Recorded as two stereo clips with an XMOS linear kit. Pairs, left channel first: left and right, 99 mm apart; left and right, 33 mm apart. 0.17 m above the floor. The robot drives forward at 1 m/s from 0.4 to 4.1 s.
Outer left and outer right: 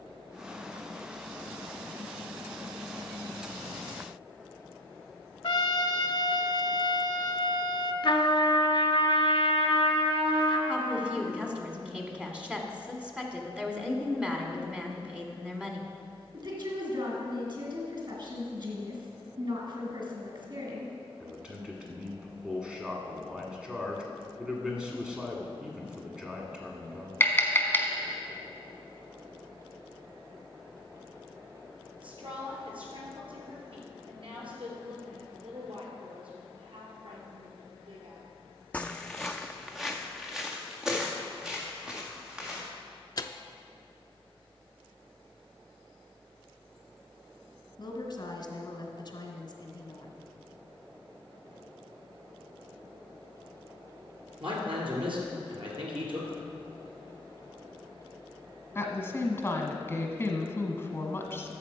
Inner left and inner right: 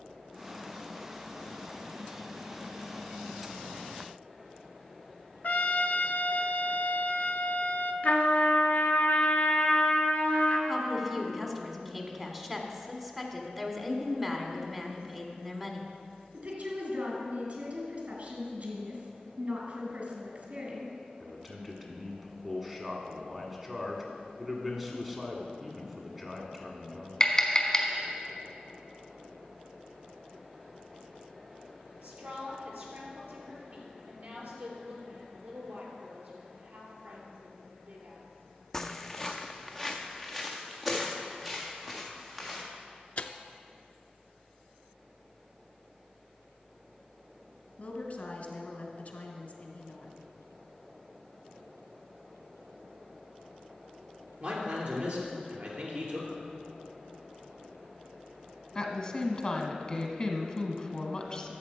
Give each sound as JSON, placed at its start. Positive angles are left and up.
{"t": 5.4, "sound": "a trumpet", "side_deg": 65, "distance_m": 0.6}
{"t": 8.0, "sound": "a trumpet", "side_deg": 55, "distance_m": 1.3}
{"t": 10.7, "sound": "a woman speaking", "side_deg": -10, "distance_m": 1.3}
{"t": 16.3, "sound": "a woman speaking", "side_deg": -55, "distance_m": 2.5}
{"t": 21.2, "sound": "a man speaking", "side_deg": -10, "distance_m": 1.3}
{"t": 27.2, "sound": "tapping", "side_deg": 20, "distance_m": 0.9}
{"t": 32.0, "sound": "a woman speaking", "side_deg": -60, "distance_m": 3.0}
{"t": 38.7, "sound": "footsteps", "side_deg": 15, "distance_m": 0.6}
{"t": 43.2, "sound": "tearing paper", "side_deg": 45, "distance_m": 0.5}
{"t": 47.8, "sound": "a woman speaking", "side_deg": 45, "distance_m": 1.7}
{"t": 54.4, "sound": "a man speaking", "side_deg": -55, "distance_m": 3.0}
{"t": 58.8, "sound": "a woman speaking", "side_deg": 25, "distance_m": 1.1}